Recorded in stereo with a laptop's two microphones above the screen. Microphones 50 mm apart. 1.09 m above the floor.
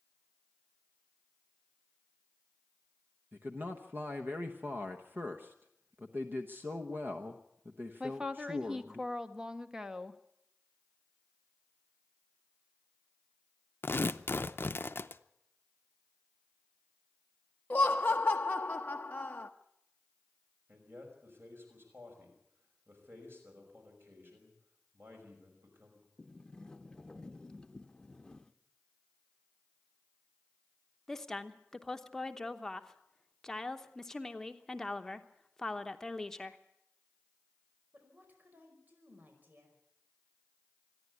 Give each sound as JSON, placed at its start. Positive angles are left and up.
{"t": 3.3, "sound": "a man speaking", "side_deg": -45, "distance_m": 1.1}
{"t": 8.0, "sound": "a woman speaking", "side_deg": -15, "distance_m": 0.8}
{"t": 13.8, "sound": "tearing paper", "side_deg": 45, "distance_m": 0.6}
{"t": 17.7, "sound": "laughter", "side_deg": 35, "distance_m": 0.8}
{"t": 20.7, "sound": "a man speaking", "side_deg": -50, "distance_m": 5.5}
{"t": 26.2, "sound": "a sliding door", "side_deg": 15, "distance_m": 0.9}
{"t": 31.1, "sound": "a woman speaking", "side_deg": 5, "distance_m": 0.9}
{"t": 37.9, "sound": "a woman speaking", "side_deg": -35, "distance_m": 5.0}